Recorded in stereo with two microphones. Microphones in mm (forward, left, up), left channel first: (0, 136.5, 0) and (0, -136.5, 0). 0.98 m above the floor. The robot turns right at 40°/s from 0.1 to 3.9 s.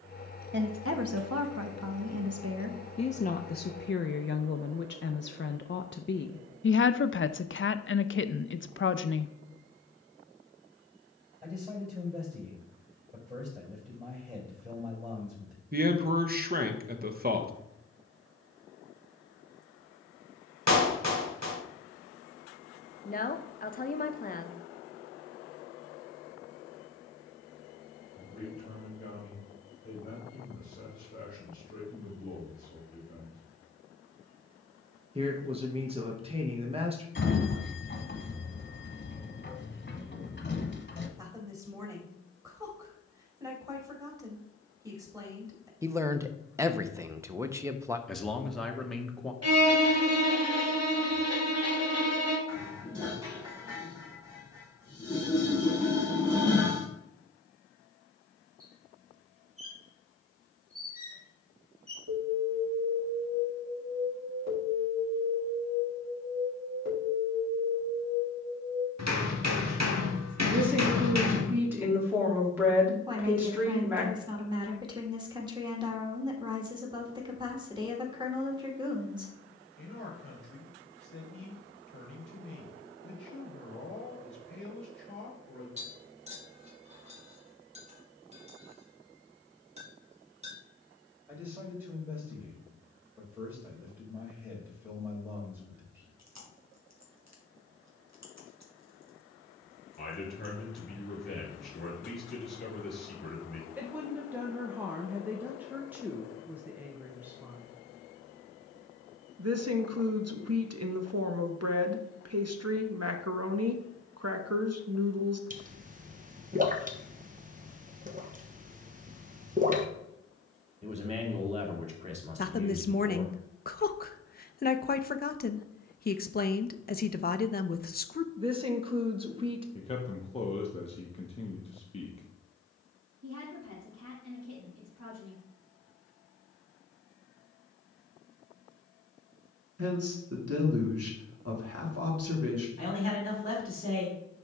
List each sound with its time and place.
0.5 s a woman speaking: 140° right, 0.8 m; by 2.8 s 50° right, 0.8 m
3.0 s a woman speaking: 30° left, 0.5 m; by 6.5 s 70° left, 0.5 m
6.6 s a woman speaking: 45° left (ahead or behind), 0.5 m
11.4 s a man speaking: 30° right (ahead or behind), 4 m
15.7 s a man speaking: 35° right (ahead or behind), 0.9 m
20.7 s a clap: 80° right, 2.5 m
23.1 s a woman speaking: 30° left (ahead or behind), 0.7 m
28.2 s a man speaking: 30° left (ahead or behind), 3.5 m
35.1 s a man speaking: 20° right (ahead or behind), 0.9 m
37.1 s a sliding door: 40° left (ahead or behind), 1.2 m
41.2 s a woman speaking: 15° right (ahead or behind), 2.5 m
45.8 s a man speaking: 10° right (ahead or behind), 0.7 m
48.1 s a man speaking: centre (ahead or behind), 1.0 m
49.4 s a violin: 65° right (ahead or behind), 1.7 m
52.5 s dishes clattering: 10° right (ahead or behind), 4.5 m
58.6 s a squeak: 55° right (ahead or behind), 1.9 m
62.1 s an alarm: 70° right (ahead or behind), 3.5 m
69.0 s hammering: 75° right (ahead or behind), 1.4 m
70.5 s a woman speaking: 5° right (ahead or behind), 2.5 m
73.1 s a woman speaking: 15° right (ahead or behind), 1.9 m
79.8 s a man speaking: 40° left (ahead or behind), 4 m
85.8 s tapping: 25° right (ahead or behind), 2 m
91.3 s a man speaking: 5° right (ahead or behind), 4 m
96.2 s chewing: 75° right (ahead or behind), 1.9 m
100.0 s a man speaking: 40° left (ahead or behind), 4 m
103.8 s a woman speaking: 5° right (ahead or behind), 1.0 m
109.4 s a woman speaking: 65° right (ahead or behind), 1.0 m
115.5 s a pop: 30° right (ahead or behind), 1.1 m
120.8 s a man speaking: 25° right (ahead or behind), 1.9 m
122.4 s a woman speaking: 35° left (ahead or behind), 0.6 m
128.4 s a woman speaking: 20° right (ahead or behind), 1.2 m
129.8 s a man speaking: 20° left (ahead or behind), 1.0 m
133.2 s a woman speaking: 75° right (ahead or behind), 2.5 m
139.8 s a man speaking: 60° right (ahead or behind), 1.9 m
142.8 s a man speaking: 30° left (ahead or behind), 4.5 m